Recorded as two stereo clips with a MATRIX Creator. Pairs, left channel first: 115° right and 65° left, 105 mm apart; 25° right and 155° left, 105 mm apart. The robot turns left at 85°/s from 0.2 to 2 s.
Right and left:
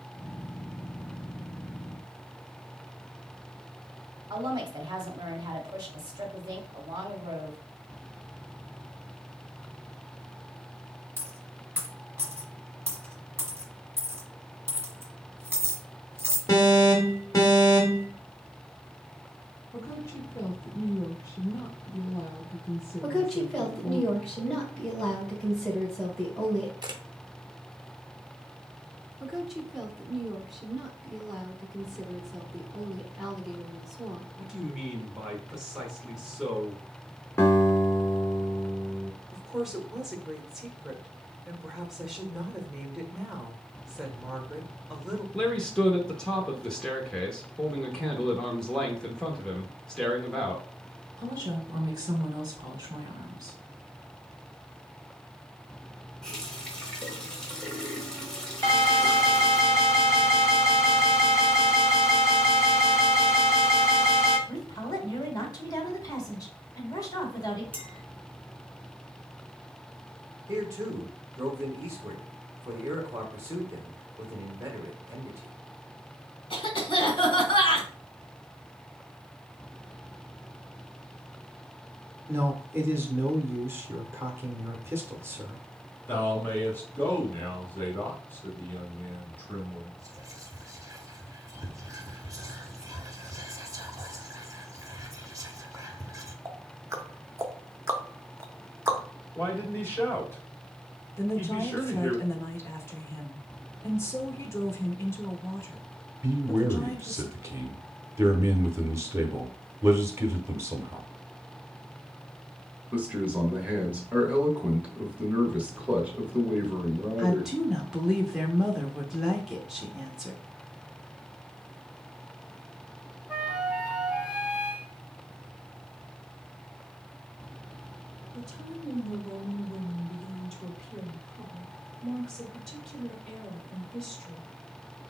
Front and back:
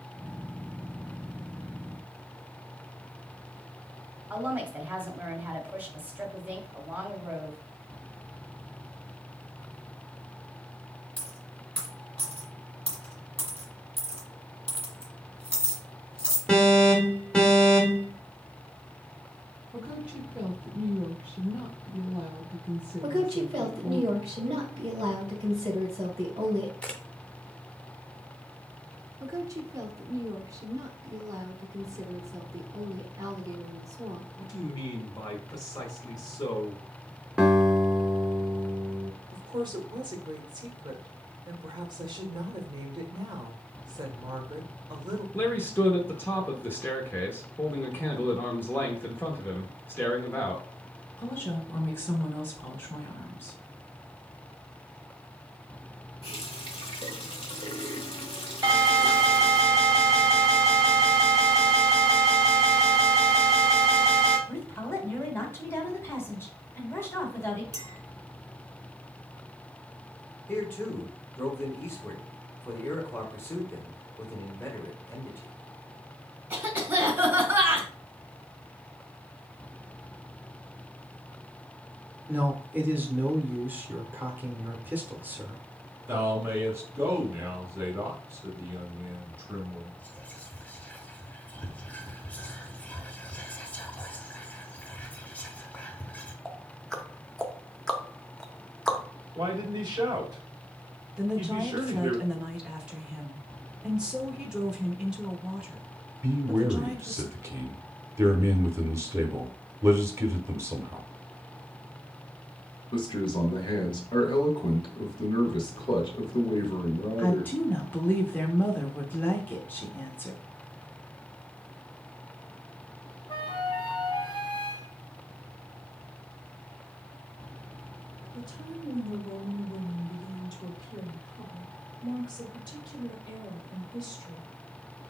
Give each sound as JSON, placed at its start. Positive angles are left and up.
{"t": 4.3, "sound": "a woman speaking", "azimuth_deg": 90, "distance_m": 1.0}
{"t": 11.2, "sound": "a dropped coin", "azimuth_deg": 0, "distance_m": 1.4}
{"t": 16.5, "sound": "an alarm", "azimuth_deg": -100, "distance_m": 1.4}
{"t": 19.7, "sound": "a woman speaking", "azimuth_deg": -135, "distance_m": 0.8}
{"t": 23.0, "sound": "a woman speaking", "azimuth_deg": 160, "distance_m": 1.6}
{"t": 26.8, "sound": "a camera shutter", "azimuth_deg": 50, "distance_m": 0.7}
{"t": 29.2, "sound": "a woman speaking", "azimuth_deg": 155, "distance_m": 1.0}
{"t": 34.4, "sound": "a man speaking", "azimuth_deg": -15, "distance_m": 1.0}
{"t": 37.4, "sound": "a guitar", "azimuth_deg": -125, "distance_m": 0.8}
{"t": 39.3, "sound": "a woman speaking", "azimuth_deg": 150, "distance_m": 1.1}
{"t": 45.3, "sound": "a man speaking", "azimuth_deg": -45, "distance_m": 0.8}
{"t": 51.2, "sound": "a woman speaking", "azimuth_deg": 35, "distance_m": 1.8}
{"t": 56.2, "sound": "a running tap", "azimuth_deg": -30, "distance_m": 1.1}
{"t": 58.6, "sound": "an alarm", "azimuth_deg": -160, "distance_m": 2.5}
{"t": 64.5, "sound": "a woman speaking", "azimuth_deg": -80, "distance_m": 1.4}
{"t": 67.7, "sound": "a clink", "azimuth_deg": 125, "distance_m": 1.0}
{"t": 70.5, "sound": "a man speaking", "azimuth_deg": 25, "distance_m": 1.4}
{"t": 76.5, "sound": "a cough", "azimuth_deg": -140, "distance_m": 1.8}
{"t": 82.3, "sound": "a man speaking", "azimuth_deg": 105, "distance_m": 0.9}
{"t": 86.1, "sound": "a man speaking", "azimuth_deg": -160, "distance_m": 1.4}
{"t": 90.0, "sound": "whispering", "azimuth_deg": 45, "distance_m": 0.8}
{"t": 96.5, "sound": "ticking", "azimuth_deg": 55, "distance_m": 0.7}
{"t": 99.3, "sound": "a man speaking", "azimuth_deg": -170, "distance_m": 2.0}
{"t": 101.2, "sound": "a woman speaking", "azimuth_deg": -130, "distance_m": 0.9}
{"t": 106.2, "sound": "a man speaking", "azimuth_deg": 115, "distance_m": 0.9}
{"t": 112.9, "sound": "a man speaking", "azimuth_deg": -5, "distance_m": 1.3}
{"t": 117.2, "sound": "a woman speaking", "azimuth_deg": -10, "distance_m": 0.7}
{"t": 123.3, "sound": "a flute", "azimuth_deg": -15, "distance_m": 0.8}
{"t": 128.3, "sound": "a woman speaking", "azimuth_deg": -30, "distance_m": 1.7}